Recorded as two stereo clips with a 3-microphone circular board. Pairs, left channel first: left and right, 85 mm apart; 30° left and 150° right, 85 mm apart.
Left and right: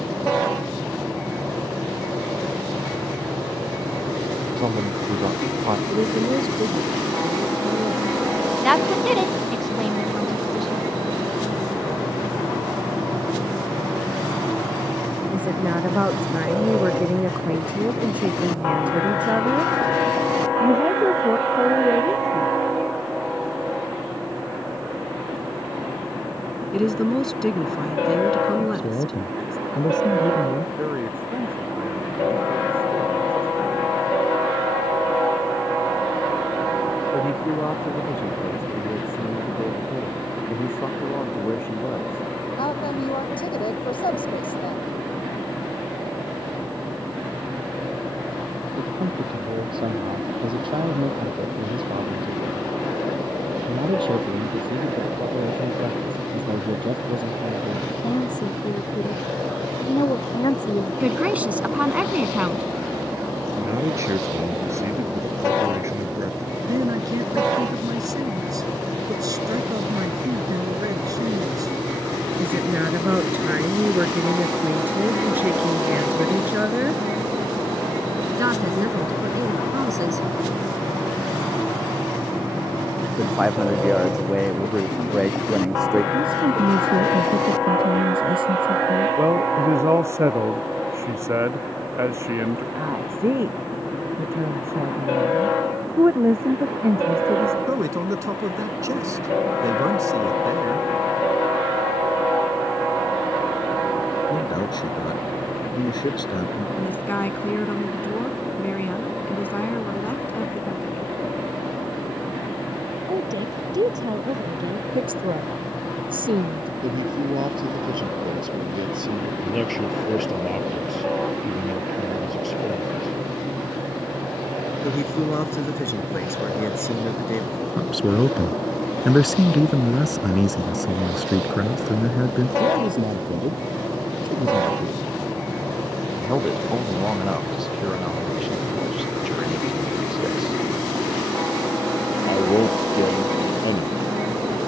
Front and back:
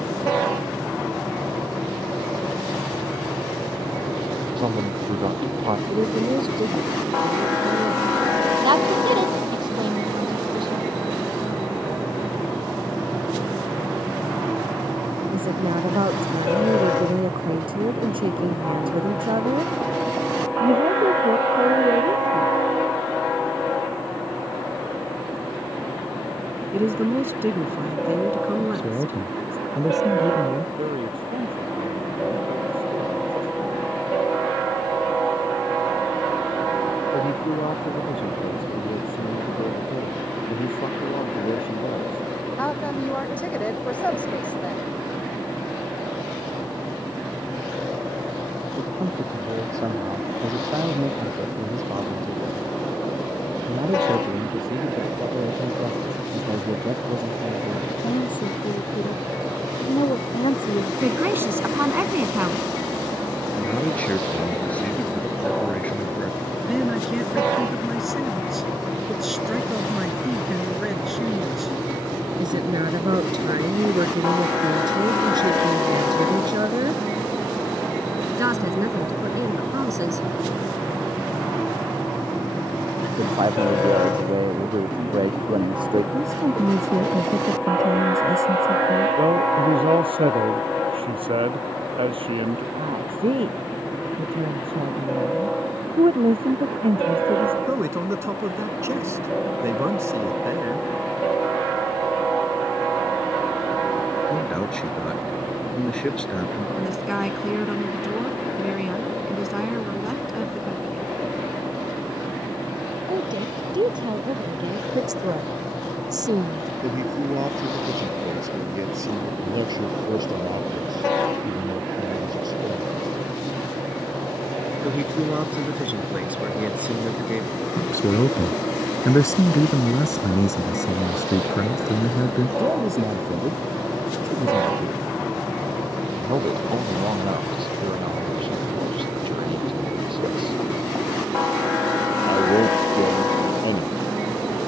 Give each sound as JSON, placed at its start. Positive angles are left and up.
{"t": 4.6, "sound": "a man speaking", "azimuth_deg": -125}
{"t": 5.9, "sound": "a woman speaking", "azimuth_deg": -125}
{"t": 8.6, "sound": "a woman speaking", "azimuth_deg": 180}
{"t": 15.3, "sound": "a woman speaking", "azimuth_deg": -165}
{"t": 20.6, "sound": "a woman speaking", "azimuth_deg": -175}
{"t": 26.7, "sound": "a woman speaking", "azimuth_deg": 170}
{"t": 28.6, "sound": "a man speaking", "azimuth_deg": 125}
{"t": 30.8, "sound": "a man speaking", "azimuth_deg": -155}
{"t": 37.1, "sound": "a man speaking", "azimuth_deg": 25}
{"t": 42.6, "sound": "a woman speaking", "azimuth_deg": 105}
{"t": 48.8, "sound": "a man speaking", "azimuth_deg": -100}
{"t": 53.7, "sound": "a man speaking", "azimuth_deg": -110}
{"t": 58.0, "sound": "a woman speaking", "azimuth_deg": 55}
{"t": 61.0, "sound": "a woman speaking", "azimuth_deg": -140}
{"t": 63.6, "sound": "a man speaking", "azimuth_deg": -40}
{"t": 66.6, "sound": "a man speaking", "azimuth_deg": -65}
{"t": 72.4, "sound": "a woman speaking", "azimuth_deg": -155}
{"t": 78.4, "sound": "a woman speaking", "azimuth_deg": -120}
{"t": 83.2, "sound": "a man speaking", "azimuth_deg": -175}
{"t": 86.1, "sound": "a woman speaking", "azimuth_deg": -100}
{"t": 89.2, "sound": "a man speaking", "azimuth_deg": -150}
{"t": 92.8, "sound": "a woman speaking", "azimuth_deg": -150}
{"t": 97.7, "sound": "a man speaking", "azimuth_deg": -115}
{"t": 104.3, "sound": "a man speaking", "azimuth_deg": 110}
{"t": 106.8, "sound": "a woman speaking", "azimuth_deg": 130}
{"t": 113.1, "sound": "a woman speaking", "azimuth_deg": -125}
{"t": 115.0, "sound": "a woman speaking", "azimuth_deg": -105}
{"t": 116.8, "sound": "a man speaking", "azimuth_deg": -105}
{"t": 119.4, "sound": "a man speaking", "azimuth_deg": 180}
{"t": 124.8, "sound": "a man speaking", "azimuth_deg": 140}
{"t": 127.8, "sound": "a man speaking", "azimuth_deg": 0}
{"t": 132.6, "sound": "a man speaking", "azimuth_deg": -100}
{"t": 136.2, "sound": "a man speaking", "azimuth_deg": -175}
{"t": 142.2, "sound": "a man speaking", "azimuth_deg": 60}